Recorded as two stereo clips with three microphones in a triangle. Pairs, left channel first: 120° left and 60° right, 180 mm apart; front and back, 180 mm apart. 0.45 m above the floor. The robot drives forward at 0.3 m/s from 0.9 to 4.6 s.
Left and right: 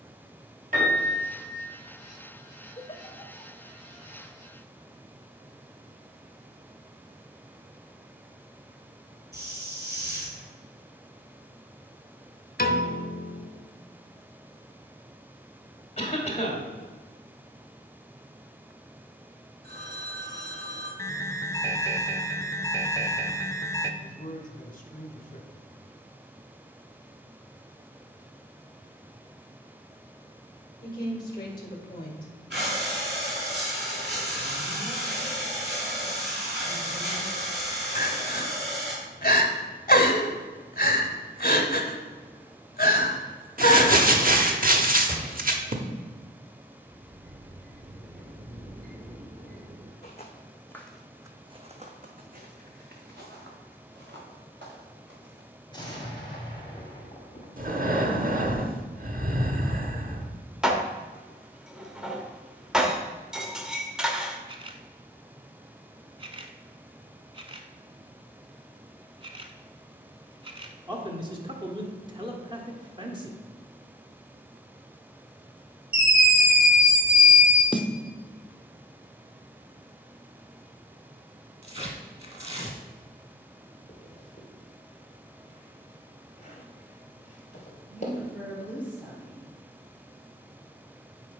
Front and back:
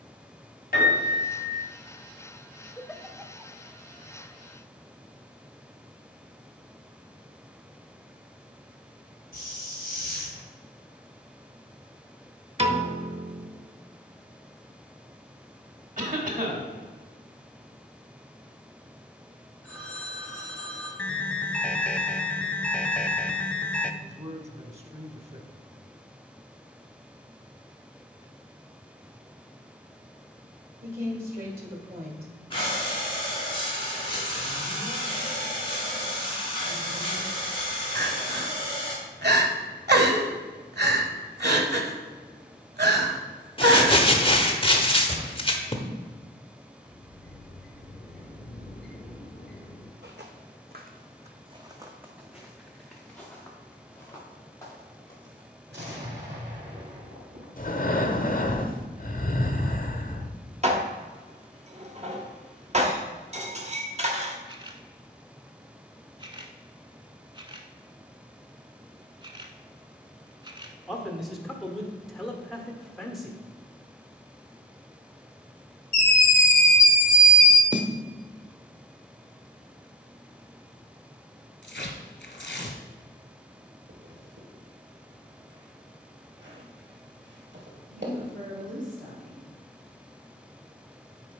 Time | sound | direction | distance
0.7 | a piano | 25° right | 3.5 m
2.8 | a giggle | 80° left | 0.8 m
9.3 | a hiss | 35° right | 2.5 m
12.6 | a piano | 130° left | 0.8 m
16.0 | a cough | 160° left | 1.8 m
19.6 | a phone ringing | 80° right | 3 m
21.0 | an alarm | 70° left | 0.5 m
24.0 | a man speaking | 140° left | 1.2 m
30.8 | a woman speaking | straight behind | 1.9 m
32.5 | breathing | 60° right | 3 m
38.0 | crying | 160° left | 1.0 m
43.6 | crumpling | 50° right | 0.9 m
45.1 | a gunshot | 45° right | 1.5 m
46.8 | a sliding door | 20° right | 1.9 m
50.0 | footsteps | 170° left | 1.4 m
55.7 | an explosion | 175° right | 2.0 m
57.6 | breathing | 30° right | 0.9 m
60.6 | dishes clattering | 145° right | 0.9 m
64.5 | a camera shutter | 120° right | 0.8 m
70.9 | a man speaking | 90° right | 1.3 m
75.9 | a scream | 35° right | 3.5 m
77.7 | a snare drum | 150° left | 0.6 m
81.6 | tearing paper | 5° right | 1.4 m
83.9 | a zipper | 170° left | 2 m
87.9 | a woman speaking | 140° right | 3.5 m